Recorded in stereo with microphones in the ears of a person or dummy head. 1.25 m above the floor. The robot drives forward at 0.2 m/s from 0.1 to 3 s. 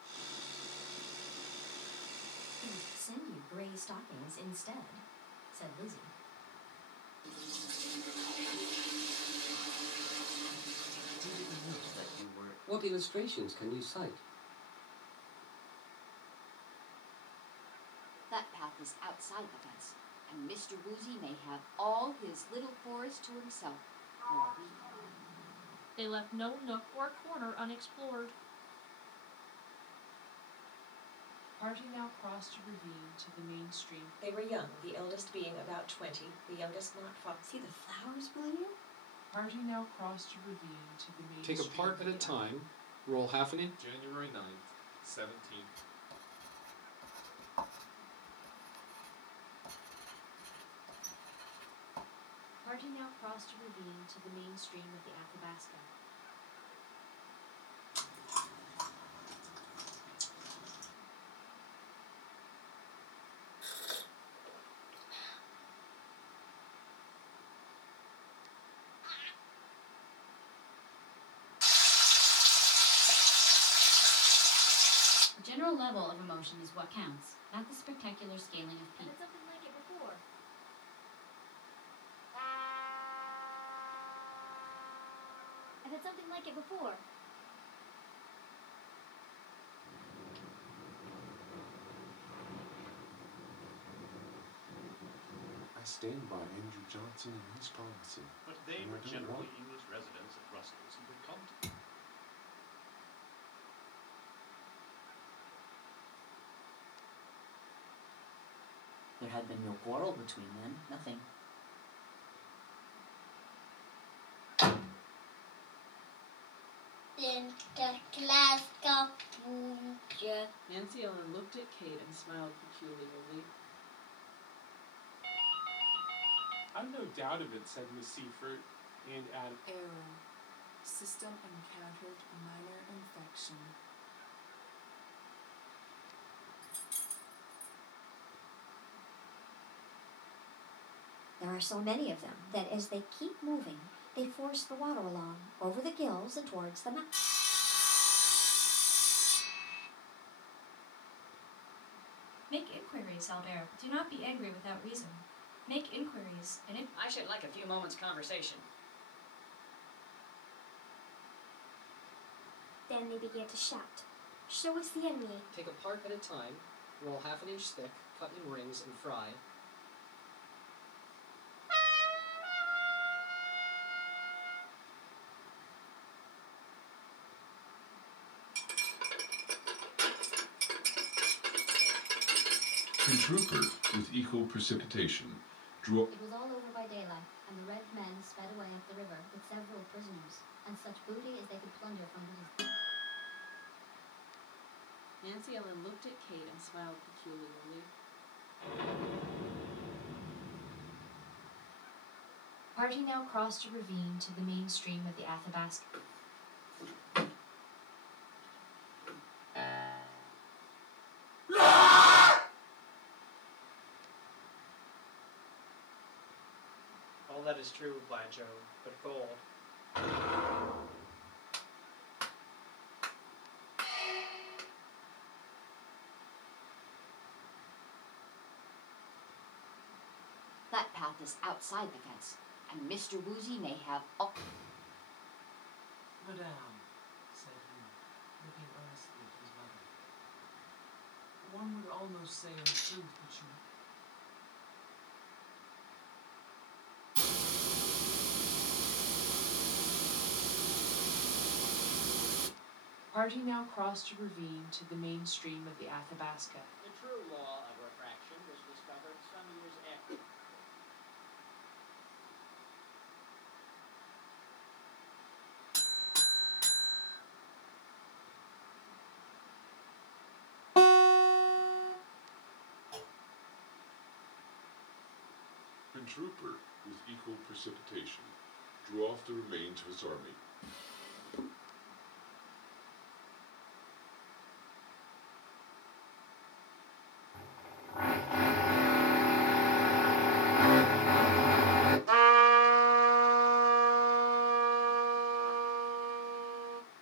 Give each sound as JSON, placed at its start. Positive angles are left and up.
{"t": 2.6, "sound": "a woman speaking", "side_deg": 35, "distance_m": 1.2}
{"t": 7.2, "sound": "a toilet flushing", "side_deg": -25, "distance_m": 0.5}
{"t": 11.2, "sound": "a man speaking", "side_deg": 55, "distance_m": 0.7}
{"t": 12.7, "sound": "a man speaking", "side_deg": 20, "distance_m": 1.0}
{"t": 18.3, "sound": "a woman speaking", "side_deg": -15, "distance_m": 0.5}
{"t": 24.2, "sound": "a sliding door", "side_deg": 20, "distance_m": 1.6}
{"t": 26.0, "sound": "a woman speaking", "side_deg": 0, "distance_m": 0.5}
{"t": 31.6, "sound": "a woman speaking", "side_deg": 20, "distance_m": 1.3}
{"t": 34.2, "sound": "a woman speaking", "side_deg": 0, "distance_m": 1.3}
{"t": 37.4, "sound": "a woman speaking", "side_deg": 75, "distance_m": 0.9}
{"t": 39.3, "sound": "a woman speaking", "side_deg": 20, "distance_m": 1.3}
{"t": 41.4, "sound": "a man speaking", "side_deg": -45, "distance_m": 0.5}
{"t": 43.8, "sound": "a man speaking", "side_deg": -40, "distance_m": 0.7}
{"t": 45.8, "sound": "writing", "side_deg": -55, "distance_m": 0.7}
{"t": 51.0, "sound": "a squeak", "side_deg": 10, "distance_m": 1.4}
{"t": 52.6, "sound": "a woman speaking", "side_deg": 25, "distance_m": 1.0}
{"t": 58.0, "sound": "chewing", "side_deg": 40, "distance_m": 1.1}
{"t": 63.6, "sound": "a gasp", "side_deg": 45, "distance_m": 1.5}
{"t": 69.0, "sound": "laughter", "side_deg": 35, "distance_m": 0.5}
{"t": 71.6, "sound": "frying", "side_deg": 50, "distance_m": 0.9}
{"t": 75.4, "sound": "a woman speaking", "side_deg": 35, "distance_m": 1.3}
{"t": 79.0, "sound": "a woman speaking", "side_deg": 40, "distance_m": 0.8}
{"t": 82.3, "sound": "a trumpet", "side_deg": 0, "distance_m": 1.5}
{"t": 85.8, "sound": "a woman speaking", "side_deg": -35, "distance_m": 0.5}
{"t": 89.8, "sound": "snoring", "side_deg": 50, "distance_m": 1.6}
{"t": 95.8, "sound": "a man speaking", "side_deg": -25, "distance_m": 0.6}
{"t": 98.5, "sound": "a man speaking", "side_deg": 0, "distance_m": 0.8}
{"t": 101.6, "sound": "a thud", "side_deg": 15, "distance_m": 1.0}
{"t": 109.2, "sound": "a man speaking", "side_deg": -10, "distance_m": 0.6}
{"t": 114.6, "sound": "a door slam", "side_deg": 45, "distance_m": 1.5}
{"t": 117.2, "sound": "singing", "side_deg": -5, "distance_m": 1.5}
{"t": 120.7, "sound": "a woman speaking", "side_deg": 55, "distance_m": 0.8}
{"t": 125.2, "sound": "a ringtone", "side_deg": 0, "distance_m": 1.3}
{"t": 126.7, "sound": "a man speaking", "side_deg": 10, "distance_m": 1.0}
{"t": 129.6, "sound": "a woman speaking", "side_deg": 15, "distance_m": 0.7}
{"t": 136.6, "sound": "keys jangling", "side_deg": 30, "distance_m": 1.3}
{"t": 141.4, "sound": "a woman speaking", "side_deg": 5, "distance_m": 1.0}
{"t": 147.1, "sound": "sawing", "side_deg": 60, "distance_m": 0.5}
{"t": 152.5, "sound": "a woman speaking", "side_deg": 45, "distance_m": 1.6}
{"t": 156.9, "sound": "a man speaking", "side_deg": 50, "distance_m": 0.8}
{"t": 162.9, "sound": "a woman speaking", "side_deg": 65, "distance_m": 1.1}
{"t": 165.5, "sound": "a man speaking", "side_deg": -15, "distance_m": 1.1}
{"t": 171.7, "sound": "a trumpet", "side_deg": -30, "distance_m": 0.8}
{"t": 178.6, "sound": "cutlery clinking", "side_deg": -40, "distance_m": 0.7}
{"t": 183.1, "sound": "a man speaking", "side_deg": 50, "distance_m": 1.5}
{"t": 186.1, "sound": "a woman speaking", "side_deg": 15, "distance_m": 1.2}
{"t": 192.6, "sound": "a guitar", "side_deg": 70, "distance_m": 0.6}
{"t": 195.2, "sound": "a woman speaking", "side_deg": 50, "distance_m": 0.6}
{"t": 198.6, "sound": "an explosion", "side_deg": 60, "distance_m": 1.2}
{"t": 202.8, "sound": "a woman speaking", "side_deg": 10, "distance_m": 1.3}
{"t": 205.9, "sound": "a drawer", "side_deg": 0, "distance_m": 1.4}
{"t": 209.6, "sound": "a piano", "side_deg": 0, "distance_m": 1.1}
{"t": 211.5, "sound": "a scream", "side_deg": 60, "distance_m": 1.3}
{"t": 217.3, "sound": "a man speaking", "side_deg": -15, "distance_m": 1.0}
{"t": 219.9, "sound": "an explosion", "side_deg": 40, "distance_m": 1.4}
{"t": 221.5, "sound": "a clap", "side_deg": -15, "distance_m": 1.0}
{"t": 223.8, "sound": "a squeak", "side_deg": 55, "distance_m": 1.2}
{"t": 230.7, "sound": "a woman speaking", "side_deg": 5, "distance_m": 0.6}
{"t": 234.3, "sound": "an explosion", "side_deg": 45, "distance_m": 1.5}
{"t": 236.2, "sound": "a woman speaking", "side_deg": -10, "distance_m": 1.3}
{"t": 242.6, "sound": "a dropped coin", "side_deg": 40, "distance_m": 1.7}
{"t": 247.2, "sound": "a hiss", "side_deg": -55, "distance_m": 0.6}
{"t": 253.1, "sound": "a woman speaking", "side_deg": 10, "distance_m": 1.1}
{"t": 256.8, "sound": "a man speaking", "side_deg": 0, "distance_m": 1.1}
{"t": 260.1, "sound": "a whoosh", "side_deg": 15, "distance_m": 1.0}
{"t": 265.7, "sound": "a buzzer", "side_deg": 10, "distance_m": 1.2}
{"t": 270.8, "sound": "a guitar", "side_deg": 25, "distance_m": 0.6}
{"t": 272.9, "sound": "a clunk", "side_deg": -15, "distance_m": 0.7}
{"t": 275.9, "sound": "a man speaking", "side_deg": -30, "distance_m": 0.8}
{"t": 280.6, "sound": "a drawer", "side_deg": 50, "distance_m": 0.6}
{"t": 287.3, "sound": "a drill", "side_deg": 35, "distance_m": 1.6}
{"t": 292.1, "sound": "a trumpet", "side_deg": -75, "distance_m": 0.6}